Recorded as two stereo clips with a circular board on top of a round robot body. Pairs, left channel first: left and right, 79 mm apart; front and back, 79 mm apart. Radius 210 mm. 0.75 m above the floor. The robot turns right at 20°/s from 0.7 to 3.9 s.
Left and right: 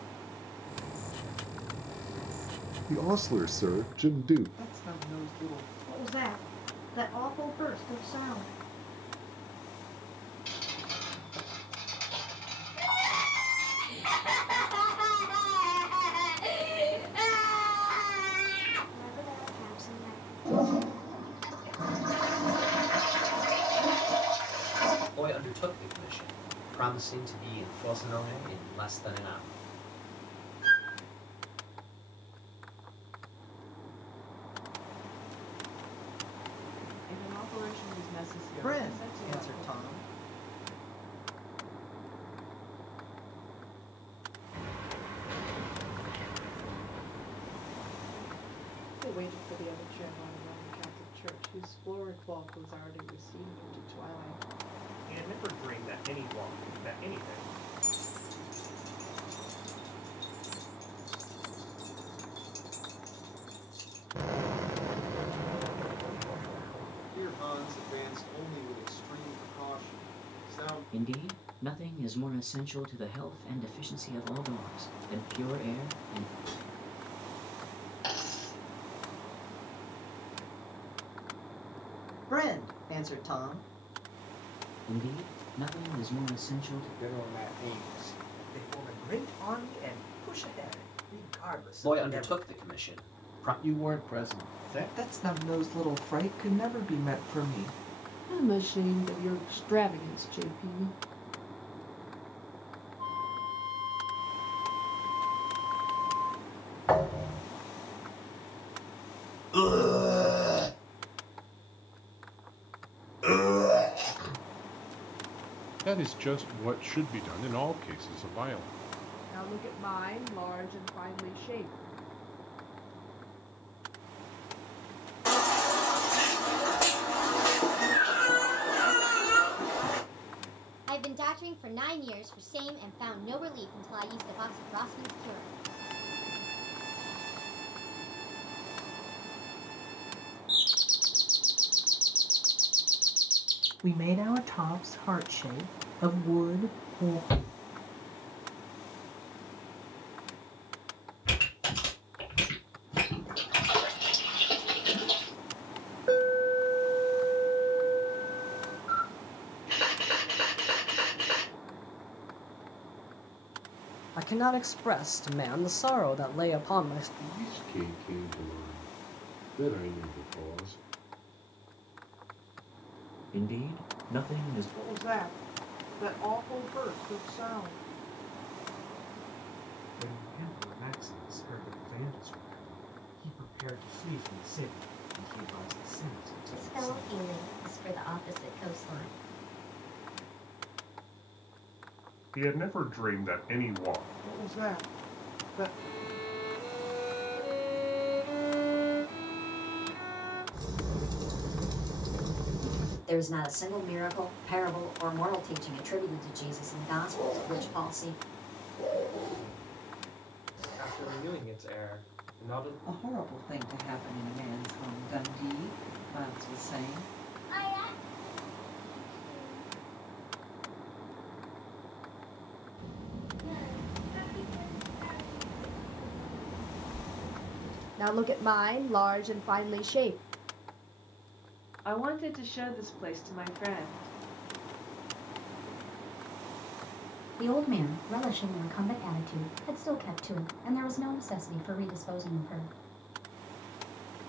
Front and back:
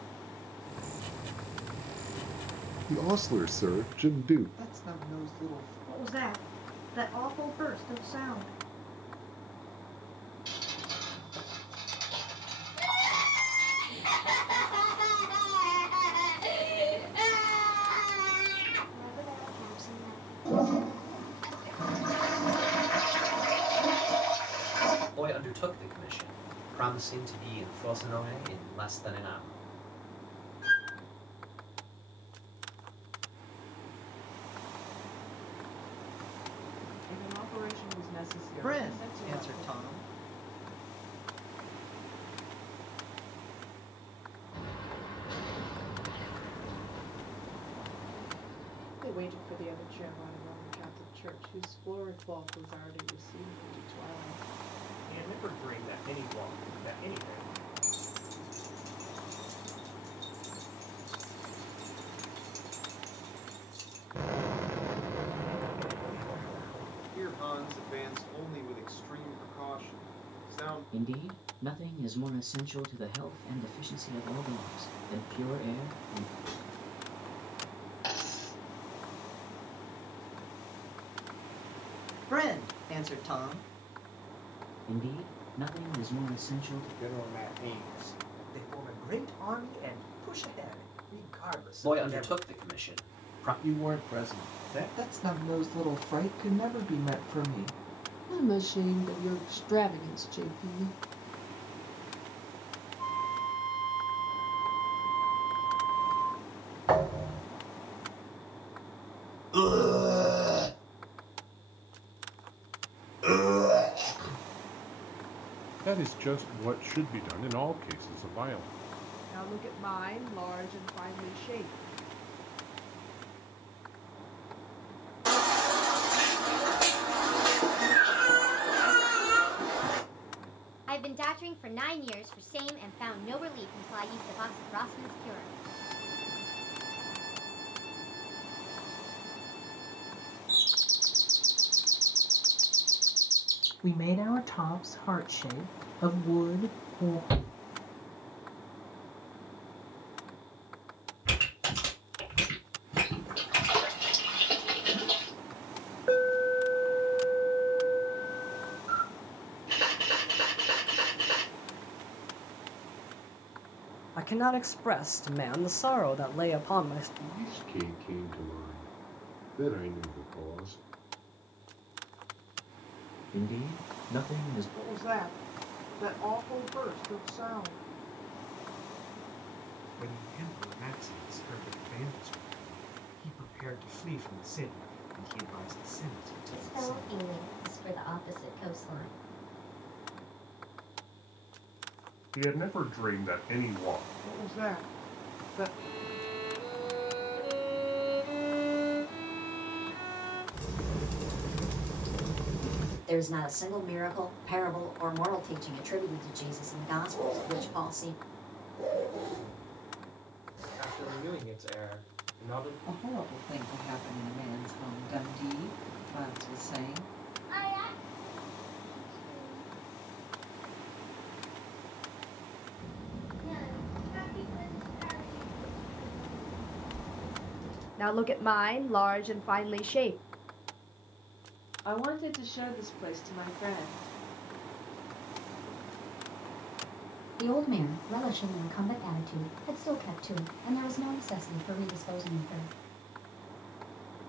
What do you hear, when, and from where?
2.9 s a man speaking: 145° right, 0.6 m; by 4.5 s 125° right, 0.6 m
4.6 s a woman speaking: 150° left, 2 m
5.9 s a woman speaking: 115° left, 2.5 m
10.4 s dripping: 160° left, 1.9 m
12.8 s crying: 10° left, 0.8 m
18.9 s a woman speaking: 155° left, 2 m
20.4 s a toilet flushing: 45° right, 0.6 m
25.1 s a man speaking: 120° left, 2 m
30.6 s a flute: 135° left, 0.6 m
37.1 s a woman speaking: 130° left, 2.5 m
38.6 s a man speaking: 105° left, 0.9 m
44.5 s an explosion: 20° right, 1.0 m
49.0 s a woman speaking: 150° left, 1.8 m
55.1 s a man speaking: 25° left, 1.2 m
57.8 s keys jangling: 130° left, 1.2 m
64.2 s an explosion: 130° right, 0.8 m
67.1 s a man speaking: 70° left, 1.1 m
70.9 s a man speaking: 165° left, 1.8 m
76.3 s a whoosh: 100° left, 0.6 m
78.0 s a dropped coin: 50° left, 1.2 m
82.3 s a man speaking: 95° left, 1.4 m
84.9 s a man speaking: 115° left, 1.4 m
87.0 s a man speaking: 55° left, 1.1 m
88.5 s a man speaking: 140° left, 1.6 m
91.8 s a man speaking: 125° left, 1.6 m
93.6 s a man speaking: 140° left, 1.1 m
95.0 s a woman speaking: 170° left, 1.4 m
98.3 s a woman speaking: 30° left, 0.9 m
103.0 s a flute: 75° right, 0.7 m
106.9 s a thud: 160° left, 1.5 m
109.5 s a scream: 145° left, 2 m
115.8 s a man speaking: 160° right, 0.6 m
119.3 s a woman speaking: 60° left, 0.9 m
125.2 s a baby crying: 150° left, 1.6 m
130.9 s a woman speaking: 70° right, 0.6 m
135.6 s a violin: 145° left, 1.9 m
140.5 s a doorbell: 155° right, 0.9 m
143.8 s a woman speaking: 40° right, 0.6 m
147.3 s a shout: 135° left, 1.1 m
151.2 s a pop: 125° left, 2 m
153.4 s a splash: 110° left, 0.6 m
156.1 s an alarm: 120° right, 0.7 m
158.9 s a camera shutter: 170° right, 0.5 m
164.2 s a man speaking: 50° left, 0.5 m
167.2 s a man speaking: 110° left, 2 m
173.3 s a man speaking: 40° left, 1.2 m
174.8 s a woman speaking: 145° left, 1.5 m
180.0 s a man speaking: 75° right, 1.3 m
186.5 s a woman speaking: 15° left, 1.4 m
192.3 s a man speaking: 35° left, 1.3 m
194.3 s a woman speaking: 70° left, 0.7 m
195.8 s a violin: 155° left, 1.2 m
200.5 s a crack: 65° right, 1.1 m
203.1 s a woman speaking: 140° left, 2 m
207.1 s a zipper: 125° left, 0.8 m
210.8 s a man speaking: 135° left, 1.7 m
212.8 s a woman speaking: 160° left, 2.5 m
217.5 s a child speaking: 135° left, 0.8 m
222.8 s a child speaking: 90° right, 0.7 m
228.0 s a woman speaking: 70° right, 0.6 m
231.8 s a woman speaking: 20° left, 1.1 m
237.4 s a woman speaking: 25° left, 1.3 m